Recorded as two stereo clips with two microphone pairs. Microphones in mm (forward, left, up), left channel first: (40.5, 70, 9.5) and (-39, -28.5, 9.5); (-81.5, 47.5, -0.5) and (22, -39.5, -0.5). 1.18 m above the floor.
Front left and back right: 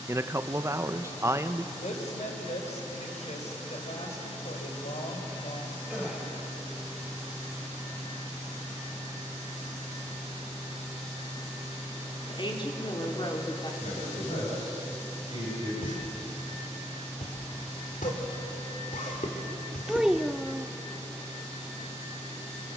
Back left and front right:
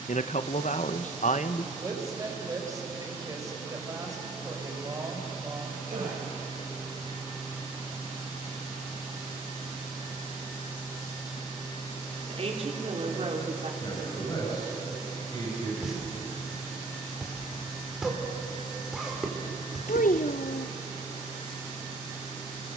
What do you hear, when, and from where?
0.1 s a man speaking: 165° left, 1.0 m
1.8 s a woman speaking: 25° left, 4.5 m
5.9 s a gasp: 50° right, 5 m
12.3 s a woman speaking: straight ahead, 4 m
13.8 s a man speaking: 80° left, 8 m
15.8 s a pop: 45° left, 4 m
19.9 s a child speaking: 145° left, 0.6 m